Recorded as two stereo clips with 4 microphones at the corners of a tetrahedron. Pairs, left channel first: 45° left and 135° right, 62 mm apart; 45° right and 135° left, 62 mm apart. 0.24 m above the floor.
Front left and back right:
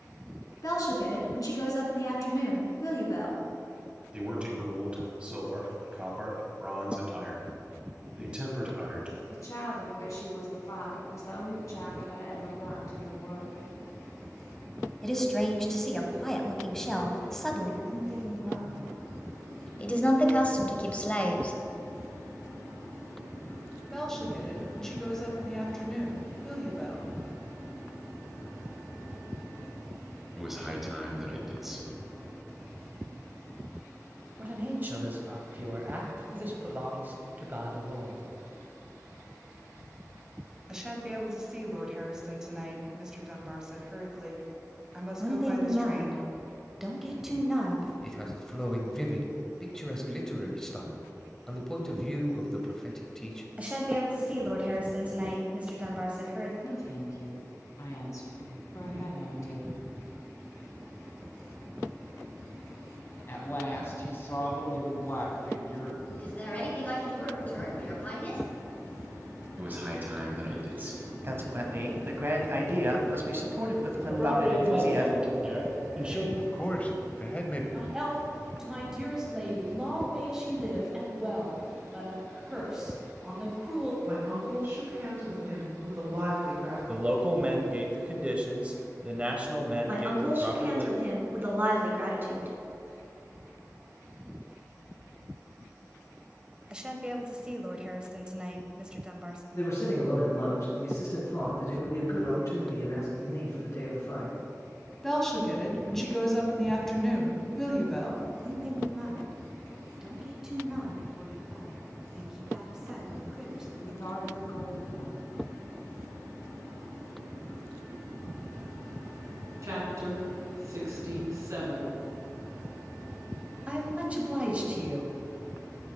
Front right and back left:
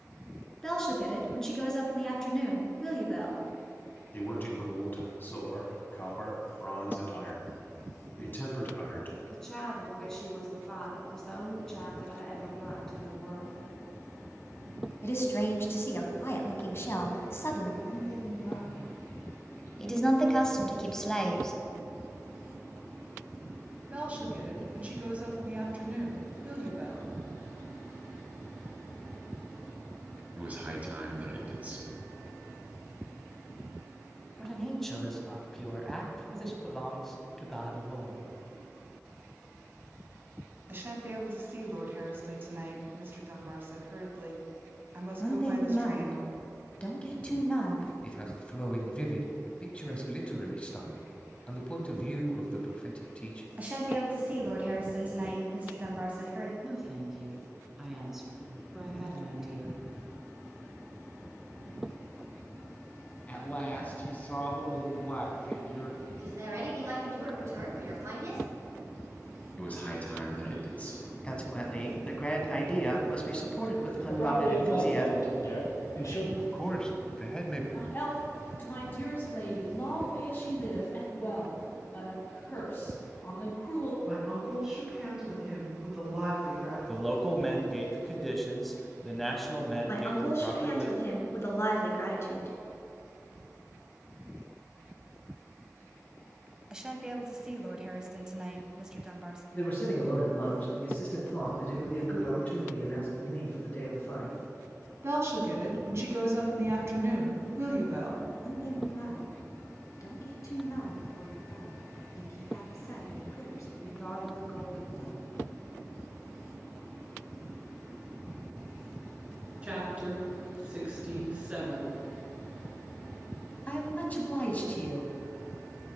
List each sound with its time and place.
0.6 s a woman speaking: 35° left, 2.5 m
4.1 s a man speaking: 75° right, 1.9 m
9.3 s a woman speaking: 35° left, 2.5 m
15.0 s a woman speaking: 35° right, 1.3 m
17.8 s a woman speaking: 25° right, 2 m
19.8 s a woman speaking: 15° left, 1.0 m
23.9 s a woman speaking: 115° left, 1.6 m
30.4 s a man speaking: 145° left, 1.0 m
34.4 s a man speaking: 125° right, 1.6 m
40.7 s a woman speaking: 150° left, 1.7 m
45.2 s a woman speaking: 65° right, 1.0 m
48.0 s a man speaking: 25° right, 1.3 m
53.6 s a woman speaking: 175° left, 1.2 m
56.6 s a woman speaking: 50° left, 2.0 m
63.3 s a woman speaking: 10° left, 2 m
66.2 s a woman speaking: 105° left, 3 m
69.6 s a man speaking: 95° right, 1.3 m
71.2 s a man speaking: 110° right, 1.3 m
74.1 s a man speaking: 65° right, 2.5 m
76.4 s a man speaking: 10° left, 1.0 m
77.7 s a woman speaking: 65° right, 1.6 m
84.1 s a woman speaking: 150° right, 1.9 m
86.9 s a man speaking: 130° right, 1.0 m
89.9 s a woman speaking: 85° right, 2 m
96.7 s a woman speaking: 175° right, 0.9 m
99.5 s a man speaking: 15° left, 3.5 m
105.0 s a woman speaking: 125° left, 2.0 m
108.4 s a woman speaking: 55° right, 2.5 m
113.8 s a woman speaking: 30° left, 2 m
119.6 s a woman speaking: 160° right, 2.5 m
123.7 s a woman speaking: 85° right, 1.5 m